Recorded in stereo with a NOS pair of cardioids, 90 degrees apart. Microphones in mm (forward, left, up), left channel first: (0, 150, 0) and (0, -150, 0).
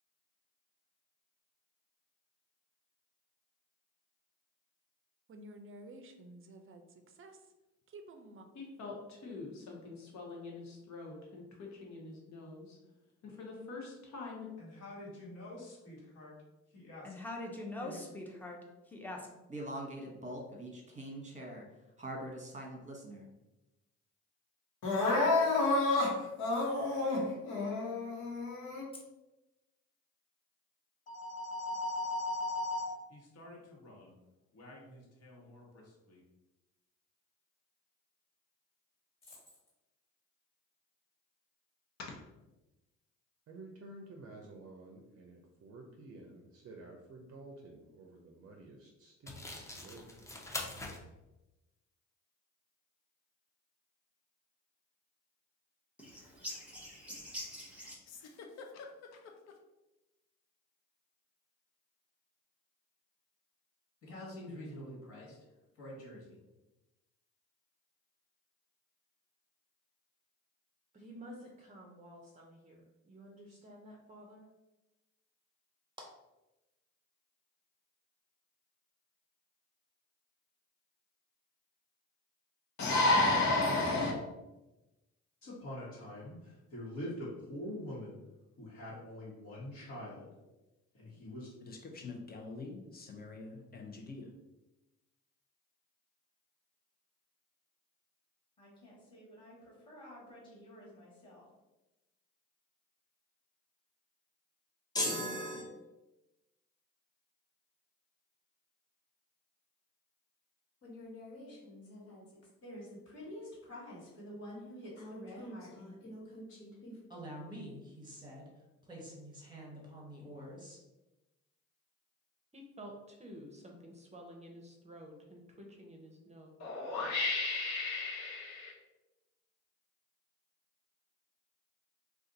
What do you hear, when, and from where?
5.3 s a woman speaking: 45° right, 0.5 m
8.6 s a woman speaking: 70° left, 1.2 m
14.6 s a woman speaking: 55° left, 1.7 m
17.0 s a woman speaking: 5° left, 0.7 m
19.5 s a man speaking: 25° right, 1.1 m
24.8 s crying: 70° left, 1.2 m
28.9 s keys jangling: 20° left, 0.6 m
31.1 s a phone ringing: 50° left, 1.9 m
33.1 s a man speaking: 55° left, 1.4 m
39.2 s a dropped coin: 50° left, 1.8 m
42.0 s snoring: 65° left, 0.8 m
43.5 s a man speaking: 50° right, 0.5 m
49.3 s sawing: 10° left, 0.6 m
56.0 s a bird: 5° right, 0.9 m
58.1 s a giggle: 60° left, 0.6 m
64.0 s a man speaking: 50° left, 1.9 m
70.9 s a woman speaking: 25° right, 0.6 m
76.0 s a clap: 15° right, 0.8 m
82.8 s a shout: 65° left, 1.1 m
85.4 s a man speaking: 55° left, 1.4 m
91.6 s a man speaking: 30° left, 0.8 m
98.6 s a woman speaking: 20° left, 1.5 m
105.0 s a chime: 15° left, 0.7 m
110.8 s a woman speaking: 55° left, 1.6 m
112.6 s a woman speaking: 45° left, 1.8 m
115.0 s a woman speaking: 45° left, 1.6 m
117.1 s a woman speaking: 15° right, 1.5 m
122.5 s a woman speaking: 25° right, 0.8 m
126.6 s a whoosh: 60° left, 1.6 m